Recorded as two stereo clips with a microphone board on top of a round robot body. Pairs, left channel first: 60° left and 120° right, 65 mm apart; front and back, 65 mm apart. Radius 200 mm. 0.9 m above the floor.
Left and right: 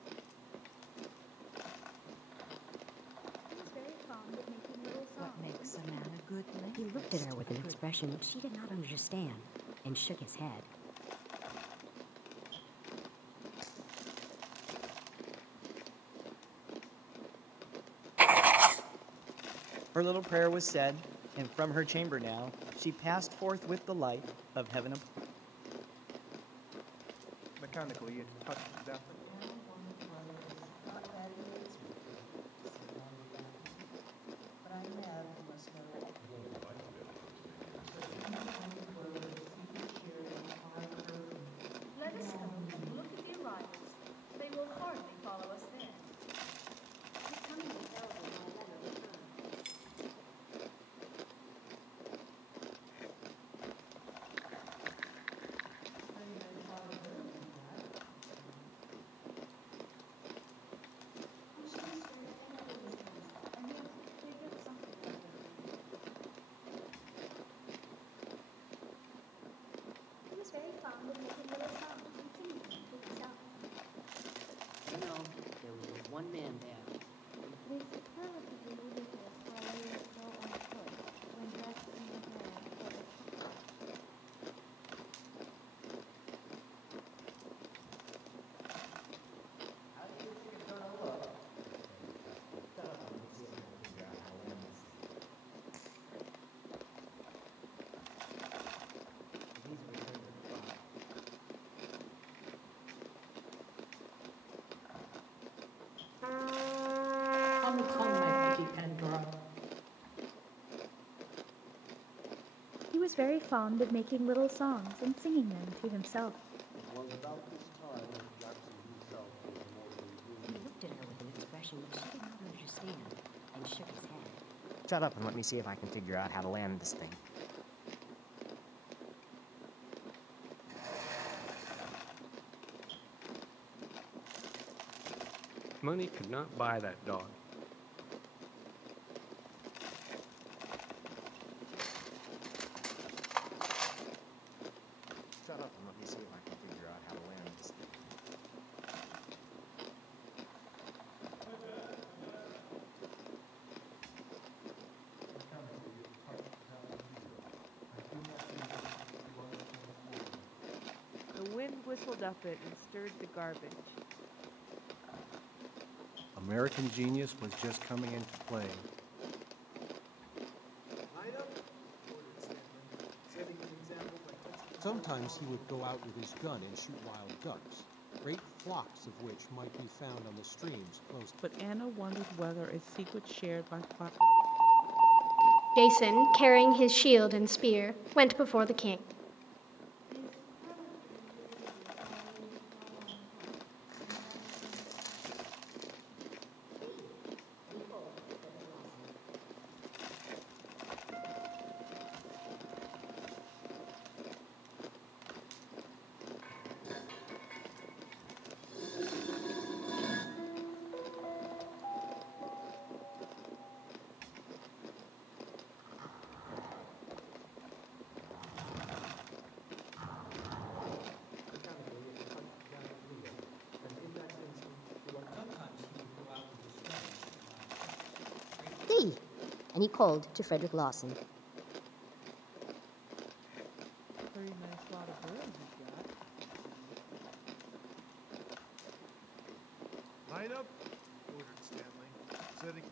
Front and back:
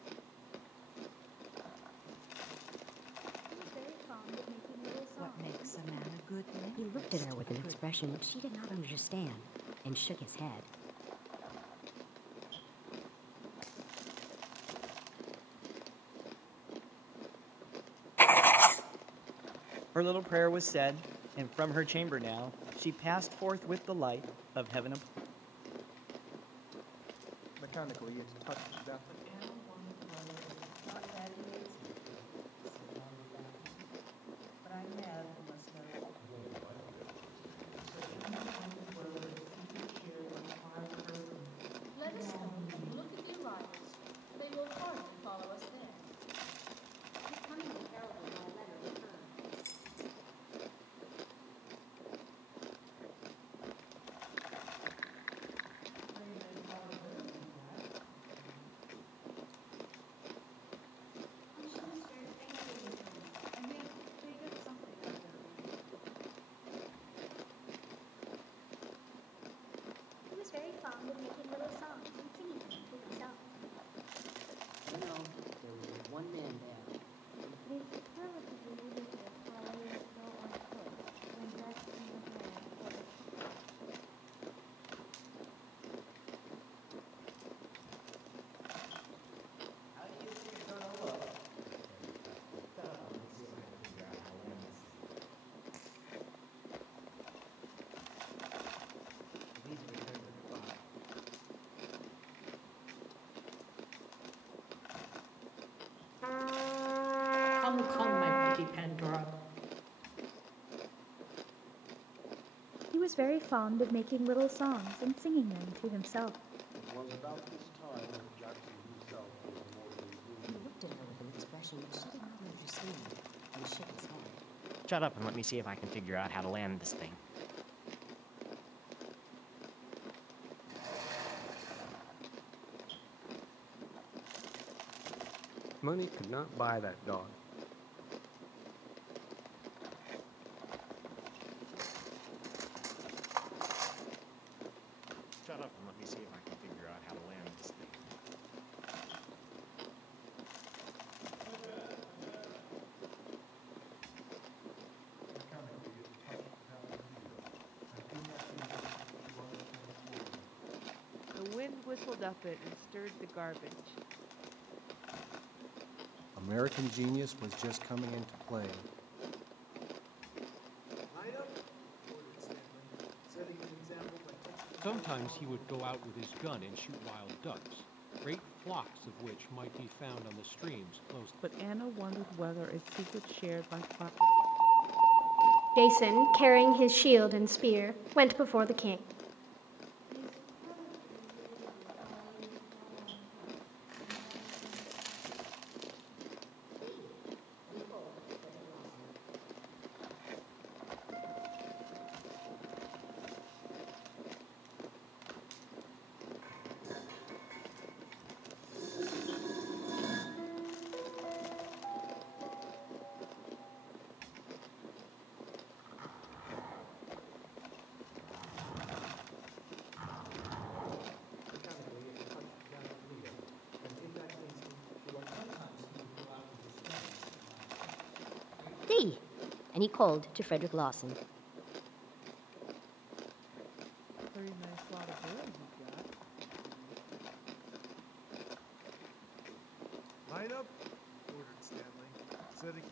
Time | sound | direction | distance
3.5 | a woman speaking | 110° left | 2.5 m
5.2 | a woman speaking | 35° left | 1.2 m
6.8 | a woman speaking | 35° left | 1.0 m
13.6 | a dropped coin | 70° left | 2.5 m
18.2 | writing | 60° right | 0.6 m
19.9 | a man speaking | 140° right | 0.9 m
25.2 | a snare drum | 75° right | 1.2 m
27.6 | a man speaking | straight ahead | 1.3 m
29.1 | a woman speaking | 70° left | 7 m
30.8 | a woman speaking | 55° left | 5.5 m
36.2 | a man speaking | 175° left | 6 m
37.9 | a woman speaking | 135° right | 7.5 m
42.0 | a woman speaking | 15° left | 3 m
47.3 | a woman speaking | 75° left | 3 m
49.5 | keys jangling | 45° right | 2 m
54.4 | typing on a keyboard | 50° right | 2 m
56.1 | a woman speaking | 135° left | 7 m
61.5 | a woman speaking | 70° left | 9.5 m
63.5 | a woman speaking | 100° right | 3.5 m
70.3 | a woman speaking | 100° right | 4.5 m
74.9 | a woman speaking | 165° left | 3 m
77.6 | a woman speaking | 110° left | 1.8 m
83.3 | a microwave | 55° left | 1.1 m
90.0 | a man speaking | 105° left | 8 m
92.7 | a man speaking | 125° left | 5 m
95.7 | a dropped coin | 155° right | 9 m
99.6 | a man speaking | 90° right | 6 m
106.2 | a trumpet | 65° right | 0.8 m
107.6 | a woman speaking | 100° right | 3 m
112.9 | a woman speaking | 155° right | 0.8 m
116.8 | a man speaking | 80° left | 3 m
120.5 | a woman speaking | 5° right | 2.0 m
124.9 | a man speaking | 70° left | 0.6 m
130.7 | a sliding door | 160° right | 5 m
135.8 | a man speaking | 5° right | 0.7 m
141.8 | cutlery clinking | 140° left | 0.7 m
145.4 | a man speaking | 85° left | 1.3 m
151.4 | laughter | 120° left | 10 m
155.3 | a man speaking | 80° left | 6.5 m
161.4 | a woman speaking | 115° left | 0.6 m
166.4 | a man speaking | straight behind | 0.7 m
171.1 | a man speaking | 30° left | 3.5 m
174.8 | a man speaking | 65° left | 0.7 m
181.4 | a woman speaking | 135° left | 0.6 m
184.2 | an alarm | 145° left | 3 m
185.8 | a woman speaking | 135° left | 1.3 m
190.1 | a woman speaking | straight behind | 8.5 m
193.9 | crumpling | 90° left | 6.5 m
196.8 | a woman speaking | 165° right | 4.5 m
201.1 | a guitar | 165° right | 0.6 m
206.4 | dishes clattering | 130° left | 3 m
210.4 | a piano | 55° left | 1.9 m
215.8 | a zipper | 125° right | 9.5 m
221.5 | a man speaking | 35° left | 3.5 m
225.3 | a man speaking | 160° left | 8 m
228.9 | a woman speaking | 65° left | 0.5 m
234.3 | a woman speaking | 145° right | 1.0 m
240.3 | a man speaking | 45° right | 1.3 m